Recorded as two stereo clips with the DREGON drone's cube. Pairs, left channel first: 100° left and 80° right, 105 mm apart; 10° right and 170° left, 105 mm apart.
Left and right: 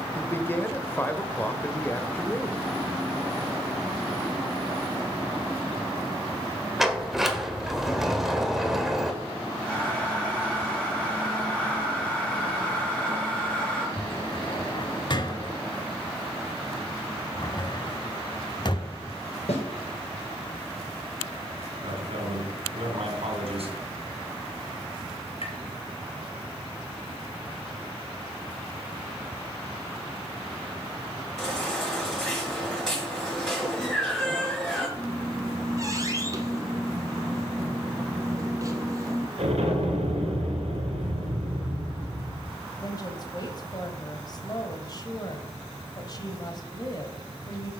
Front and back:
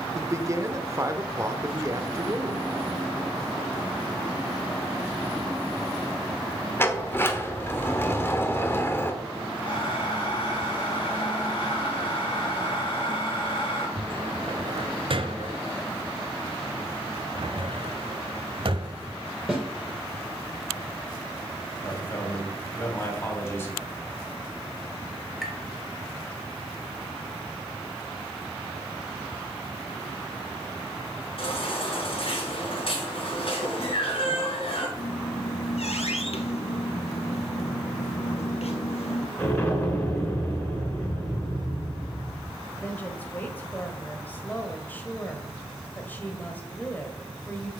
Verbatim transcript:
It began at five o'clock in the afternoon. My apologies. Vengeance waits for her, slow and sure, but she must live, for you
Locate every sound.
0.1 s a man speaking: 150° left, 0.8 m
6.8 s a sliding door: straight ahead, 1.4 m
9.6 s breathing: 20° left, 4.5 m
14.0 s a cupboard door: 140° left, 0.9 m
19.5 s a snare drum: 85° left, 5.5 m
21.8 s a man speaking: 80° right, 3 m
25.4 s tapping: 80° left, 1.9 m
31.4 s a baby crying: 15° left, 4.5 m
35.0 s a squeak: 20° right, 1.8 m
39.4 s an explosion: 80° right, 3 m
42.8 s a woman speaking: 60° left, 1.4 m